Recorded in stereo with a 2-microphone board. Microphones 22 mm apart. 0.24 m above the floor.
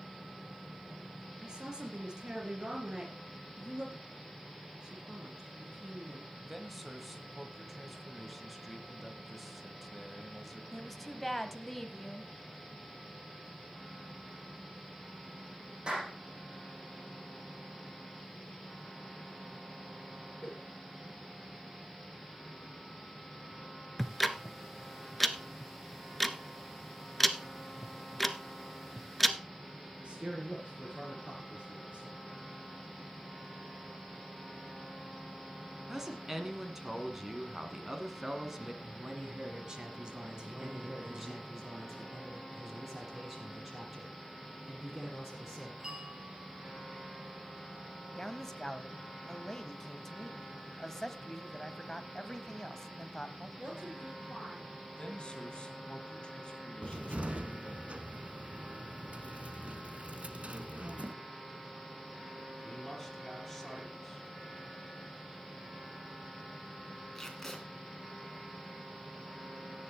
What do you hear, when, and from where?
1.4 s a woman speaking: 35° right (ahead or behind), 3.5 m
6.5 s a man speaking: centre (ahead or behind), 1.5 m
10.7 s a woman speaking: 5° left (ahead or behind), 1.2 m
15.9 s a clap: 40° right (ahead or behind), 7.5 m
20.4 s a giggle: 50° left (ahead or behind), 1.8 m
24.0 s ticking: 5° left (ahead or behind), 0.8 m
30.0 s a man speaking: 40° right (ahead or behind), 4 m
35.9 s a woman speaking: 15° right (ahead or behind), 2.0 m
38.8 s a man speaking: 35° right (ahead or behind), 1.8 m
40.3 s a man speaking: 10° right (ahead or behind), 7 m
45.8 s a bell: 35° right (ahead or behind), 3.5 m
48.2 s a man speaking: 20° left (ahead or behind), 1.1 m
53.6 s a woman speaking: 35° right (ahead or behind), 7 m
54.9 s a man speaking: 45° left (ahead or behind), 1.9 m
56.8 s a cupboard door: 70° right (ahead or behind), 0.9 m
62.6 s a man speaking: centre (ahead or behind), 5 m
67.2 s tape being pulled: 15° left (ahead or behind), 2.5 m